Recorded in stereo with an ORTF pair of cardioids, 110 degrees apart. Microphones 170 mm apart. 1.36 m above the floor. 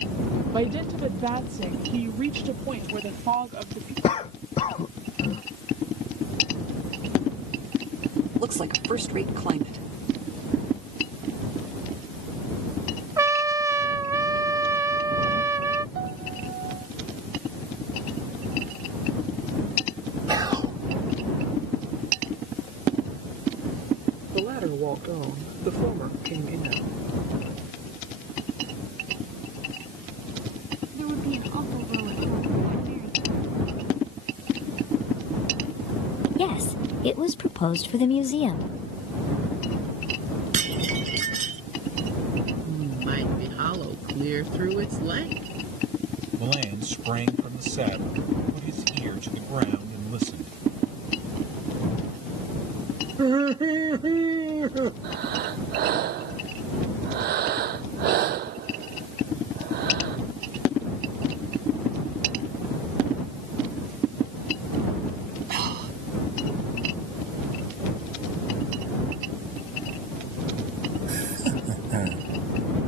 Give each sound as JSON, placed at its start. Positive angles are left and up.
{"t": 0.5, "sound": "a woman speaking", "azimuth_deg": -25}
{"t": 4.0, "sound": "a cough", "azimuth_deg": 35}
{"t": 8.4, "sound": "a woman speaking", "azimuth_deg": -40}
{"t": 13.2, "sound": "a trumpet", "azimuth_deg": -20}
{"t": 15.9, "sound": "a piano", "azimuth_deg": -65}
{"t": 20.3, "sound": "whispering", "azimuth_deg": -25}
{"t": 24.3, "sound": "a woman speaking", "azimuth_deg": -65}
{"t": 30.9, "sound": "a woman speaking", "azimuth_deg": -45}
{"t": 36.4, "sound": "a woman speaking", "azimuth_deg": 35}
{"t": 40.5, "sound": "dishes clattering", "azimuth_deg": -45}
{"t": 42.6, "sound": "a woman speaking", "azimuth_deg": -55}
{"t": 46.4, "sound": "a man speaking", "azimuth_deg": -45}
{"t": 53.2, "sound": "laughter", "azimuth_deg": -30}
{"t": 55.0, "sound": "breathing", "azimuth_deg": -65}
{"t": 65.5, "sound": "breathing", "azimuth_deg": -65}
{"t": 71.1, "sound": "laughter", "azimuth_deg": -50}